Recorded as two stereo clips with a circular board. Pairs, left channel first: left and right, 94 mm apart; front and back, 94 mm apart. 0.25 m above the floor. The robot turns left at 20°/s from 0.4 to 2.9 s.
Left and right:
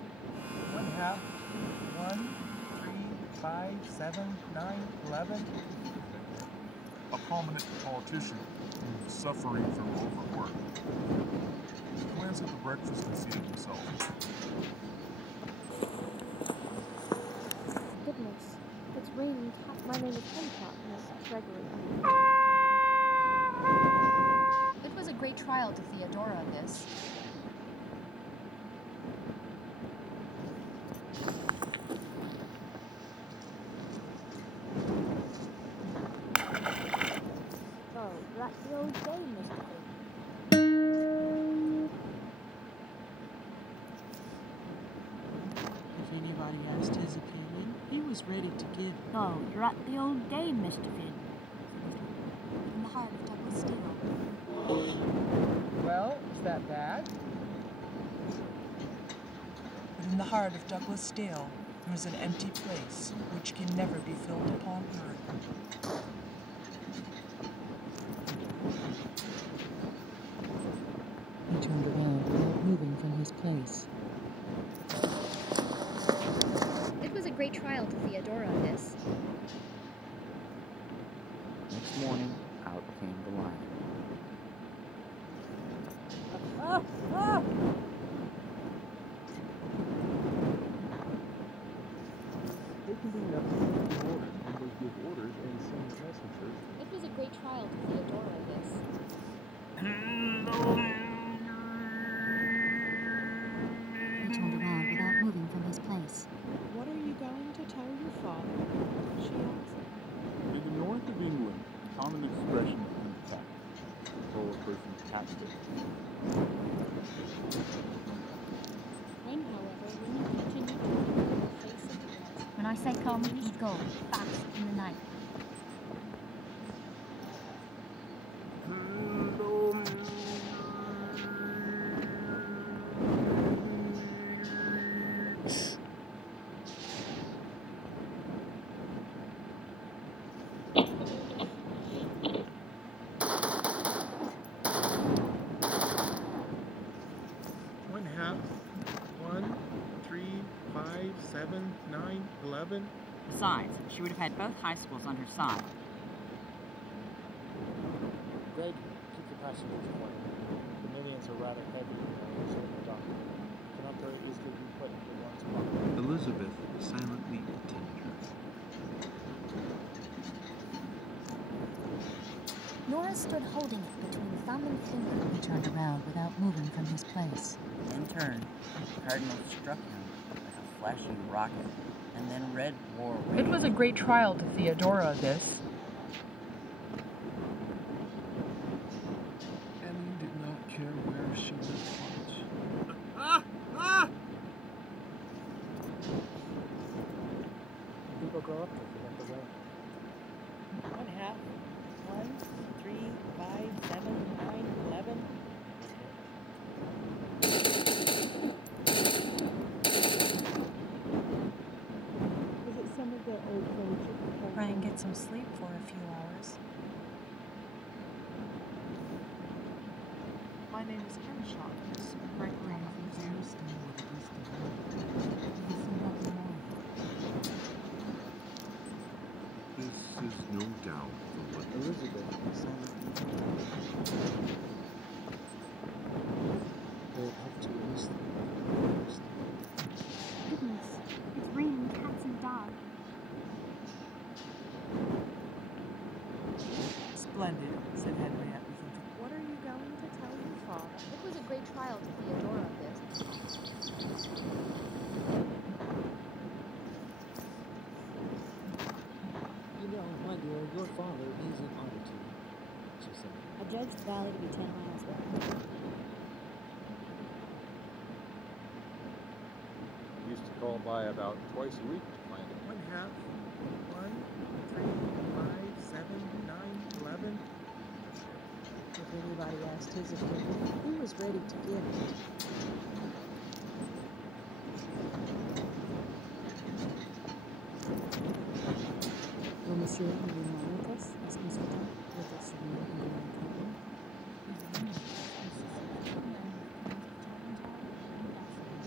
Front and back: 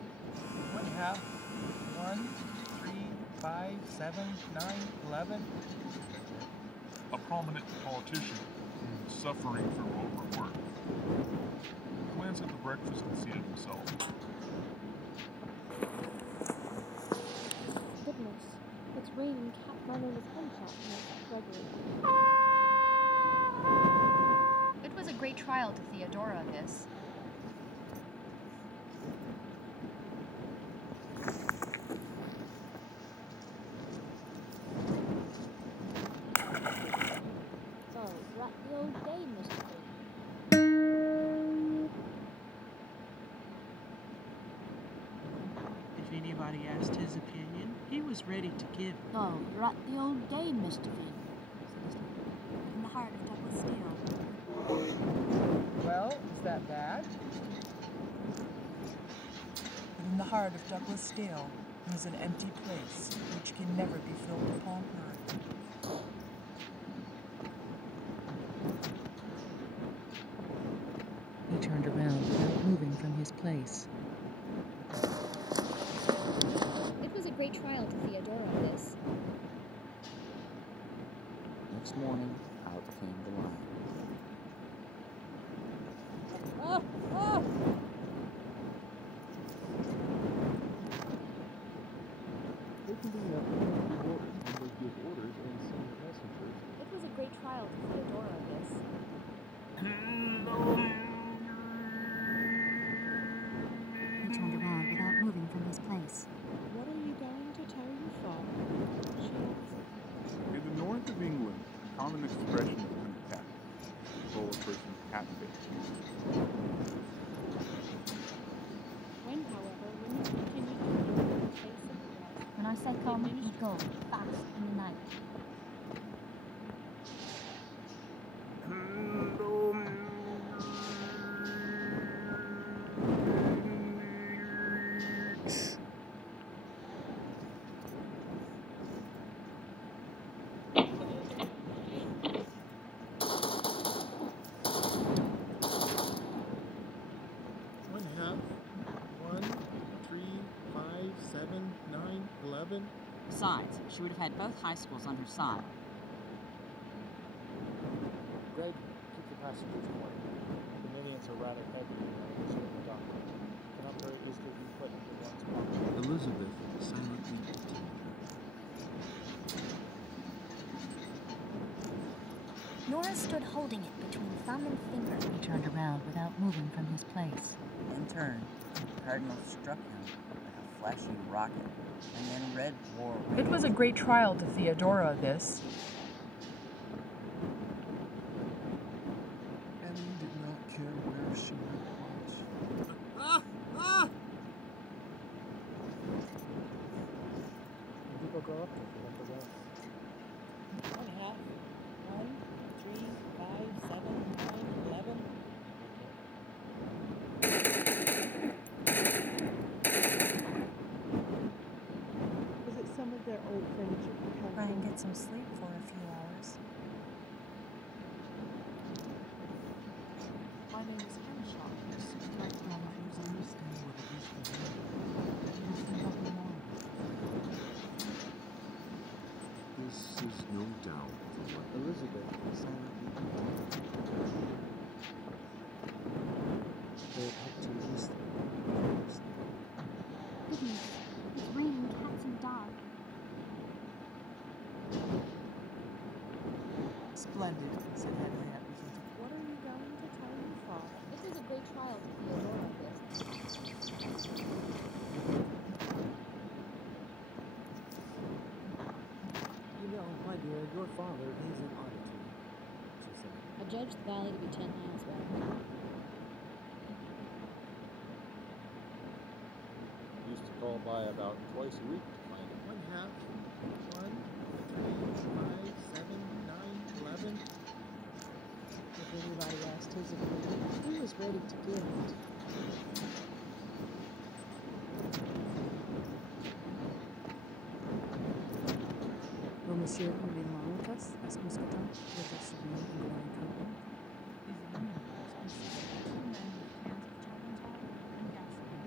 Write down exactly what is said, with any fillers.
one half, one, three, five, seven, nine, eleven. A prominent politician suffering from overwork glanced at the breakfast and seated himself. Goodness, it's raining cats. My name is Pencat, not Gregory. It was a great trial to Theodora, this. Oh, that's the old game, Mister Pig. If anybody asked his opinion, he was ready to give it. Oh, you're at the old game, Mister Pig. In the heart of Douglas Steel. Well, is that bad? In the heart of Douglas Steel, there is an empty place which can never be filled upon earth. He turned around without moving from his place. It was a great trial to Theodora, this. Next morning, out came the lion. Ah, ah. They can do nothing but give orders, and they give orders and send messengers. It was a great trial to Theodora, this. He turned around without moving from his place. What are you going to tell your father? In the north of England, a common expression is cat. Control a person's cat stick. When, however, when you continue to move in the face of the world, when I say come, you go, fast in the night. seven, nine, eleven. Besides, she would have had both high schools on her side. Greg, keep the passengers quiet. The minions are rather heavy, you know, so in the dock. They cannot very easily be put into one spot. Elizabeth silently told her. Nora stood holding it between thumb and finger. He turned around without moving from his place. In turn, the Cardinal struck him flashing rocket, and then red war. It was a great trial to Theodora, this. Emmy did not care where she would watch. Ah! Ah! People go up there, they have to go. One half, one, three, five, seven, nine, eleven. Some of the old friends that become try and get some sleep for a few hours. My name is Henshaw. This is my friend. He This is no doubt for what Elizabeth silently they have to release them. Goodness, it's raining cats and dogs. Splendid, said Henriette. What are you going to tell your father? It was a great trial to Theodora, this. You know, my dear, your father is an oddity, she said. I judged the valley to be ten miles away. Used to call by about twice a week to find it. One half, one, three, five, seven, nine, eleven. If anybody asked his opinion, he was ready to give it. Will Monsieur remain with us, as Mister Tom, with us in the Grand Company?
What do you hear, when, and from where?
0.7 s a man speaking: 120° left; by 6.5 s 80° left
7.1 s a man speaking: 70° right
14.0 s a snare drum: 150° right
15.7 s footsteps: 80° left; by 17.9 s 30° left
18.1 s a woman speaking: 140° left
19.9 s a woman speaking: straight ahead
22.0 s a trumpet: 160° right
24.8 s a woman speaking: 105° left
31.2 s footsteps: 65° right; by 36.2 s 45° right
36.4 s a splash: 25° right
37.9 s a woman speaking: 155° left
40.5 s a guitar: 55° left
46.0 s a woman speaking: 80° left
49.1 s a woman speaking: 155° left
52.6 s a woman speaking: 65° right
54.5 s dishes clattering: 50° left
55.8 s a woman speaking: 40° right
60.0 s a woman speaking: 170° left
65.8 s a gunshot: 175° left
71.5 s a woman speaking: 90° right
74.9 s footsteps: 130° right; by 76.9 s 140° right
77.0 s a woman speaking: 5° left
81.7 s a man speaking: 15° right
86.3 s a scream: 160° right
92.9 s a man speaking: 30° left
96.8 s a woman speaking: 110° right
99.8 s singing: 30° left
104.2 s a woman speaking: 55° right
106.7 s a woman speaking: straight ahead
110.5 s a man speaking: 65° right
119.2 s a woman speaking: 105° left
122.6 s a woman speaking: 175° left
128.6 s singing: 125° right
135.5 s breathing: 130° left
140.8 s a door slam: 100° left
143.0 s a gunshot: 15° right
147.9 s a man speaking: 10° left
153.3 s a woman speaking: 20° left
158.5 s a man speaking: 130° right
160.8 s a man speaking: 135° right
166.0 s a man speaking: 10° right
172.9 s a woman speaking: 95° right
175.3 s a woman speaking: 115° left
177.9 s a man speaking: 145° right
183.4 s a woman speaking: 35° right
189.8 s a woman speaking: 150° left
192.9 s a scream: 15° right
198.1 s a man speaking: 20° right
200.9 s a man speaking: 165° right
207.3 s a gunshot: 70° left
212.6 s a woman speaking: 85° left
214.6 s a woman speaking: 165° left
220.7 s a woman speaking: 10° left
222.6 s a woman speaking: 105° right
229.6 s a man speaking: 20° right
231.7 s a man speaking: 45° left
237.2 s a man speaking: 55° right
240.5 s a woman speaking: 30° right
247.2 s a woman speaking: 150° right
249.1 s a woman speaking: 155° right
251.1 s a woman speaking: 5° left
253.1 s a bird: 85° right
259.8 s a man speaking: 115° left
263.6 s a woman speaking: 155° right
270.2 s a man speaking: 170° left
272.6 s a man speaking: 150° left
279.0 s a woman speaking: 40° left
289.7 s a woman speaking: 85° right
294.4 s a woman speaking: 80° right